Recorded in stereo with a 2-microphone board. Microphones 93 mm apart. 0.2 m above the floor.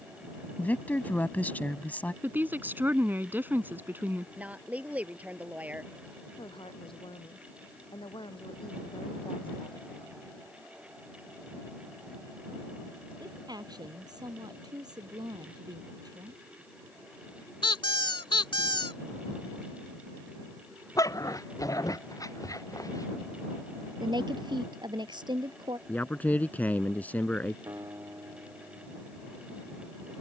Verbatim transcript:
Victor drew up his chair beside... But these extraordinary differences between the... Not legally, returned the lawyer. Her heart was wormy, and the worms were eating very fast about it. This action was somewhat too sublime to be natural. The naked feet of an extended corpse. The opportunity came in December eighth.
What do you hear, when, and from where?
0.6 s a woman speaking: 20° left (ahead or behind)
2.2 s a woman speaking: 20° right (ahead or behind)
4.4 s a woman speaking: 15° right (ahead or behind)
6.4 s a woman speaking: 65° left (ahead or behind)
13.2 s a woman speaking: 50° right (ahead or behind)
17.6 s a squeak: 65° left (ahead or behind)
20.9 s a dog barking: 40° left (ahead or behind)
24.0 s a woman speaking: 55° right (ahead or behind)
25.9 s a man speaking: 15° left (ahead or behind)
27.7 s a guitar: 35° right (ahead or behind)